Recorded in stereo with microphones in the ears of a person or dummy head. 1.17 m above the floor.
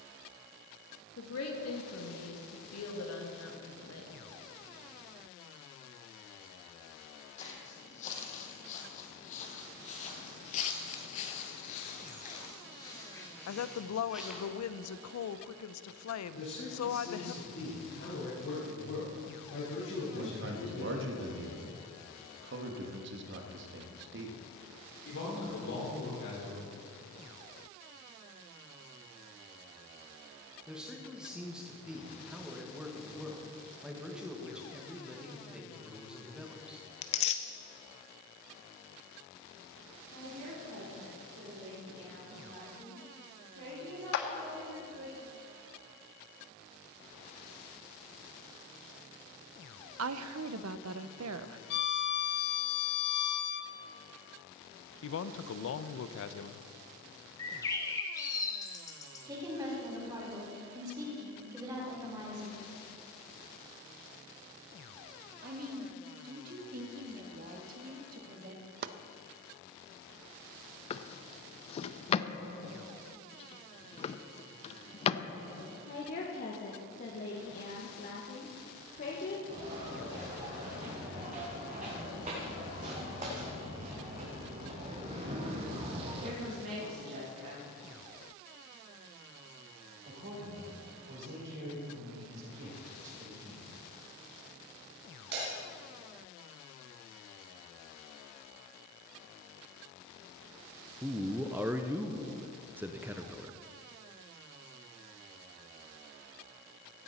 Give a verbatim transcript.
The great thing for me is to feel that I'm not complaining. As at the blowing of the winds a coal quickens to flame, so I beheld. How do I work the world? By virtue of this time is larger than before. Color difference is not the same state. Evolve with the law of atoms. There certainly seems to be power at work in the world, by virtue of which every living thing grows and develops. My dear cousin, said Lady Anne, laughing, pray do not follow your grace. I heard about that affair. Yvonne took a long look at him. Taken by the prodigal, in speaking, he would not open my eyes. I mean, don't you think he may have lied to you to prevent... My dear cousin, said Lady Anne, laughing, pray do... Here comes Mates, Jessica. Accordingly, Jose carried for me as a gift to the king. Who are you? Said the caterpillar.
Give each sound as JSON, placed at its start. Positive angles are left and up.
{"t": 1.2, "sound": "a woman speaking", "side_deg": 75, "distance_m": 2.0}
{"t": 7.4, "sound": "footsteps", "side_deg": 40, "distance_m": 3.5}
{"t": 13.5, "sound": "a woman speaking", "side_deg": 80, "distance_m": 0.5}
{"t": 16.3, "sound": "a man speaking", "side_deg": 70, "distance_m": 4.0}
{"t": 20.1, "sound": "a man speaking", "side_deg": -65, "distance_m": 1.4}
{"t": 25.1, "sound": "a man speaking", "side_deg": 65, "distance_m": 4.5}
{"t": 30.7, "sound": "a man speaking", "side_deg": -5, "distance_m": 1.6}
{"t": 37.0, "sound": "tearing paper", "side_deg": 30, "distance_m": 0.5}
{"t": 40.1, "sound": "a woman speaking", "side_deg": -75, "distance_m": 4.5}
{"t": 44.1, "sound": "a clap", "side_deg": 65, "distance_m": 1.4}
{"t": 50.0, "sound": "a woman speaking", "side_deg": -75, "distance_m": 0.6}
{"t": 51.7, "sound": "a violin", "side_deg": 60, "distance_m": 0.9}
{"t": 55.0, "sound": "a man speaking", "side_deg": 75, "distance_m": 0.7}
{"t": 57.4, "sound": "a bird", "side_deg": 20, "distance_m": 2.0}
{"t": 59.3, "sound": "a woman speaking", "side_deg": -20, "distance_m": 4.5}
{"t": 65.4, "sound": "a woman speaking", "side_deg": -45, "distance_m": 1.9}
{"t": 68.8, "sound": "chopping", "side_deg": -55, "distance_m": 0.5}
{"t": 70.9, "sound": "a drawer", "side_deg": 30, "distance_m": 0.5}
{"t": 75.9, "sound": "a woman speaking", "side_deg": 45, "distance_m": 1.3}
{"t": 79.5, "sound": "footsteps", "side_deg": -40, "distance_m": 5.5}
{"t": 86.2, "sound": "a woman speaking", "side_deg": -85, "distance_m": 2.5}
{"t": 90.0, "sound": "a man speaking", "side_deg": -65, "distance_m": 5.5}
{"t": 95.3, "sound": "breaking glass", "side_deg": -65, "distance_m": 4.0}
{"t": 101.0, "sound": "a man speaking", "side_deg": -10, "distance_m": 0.6}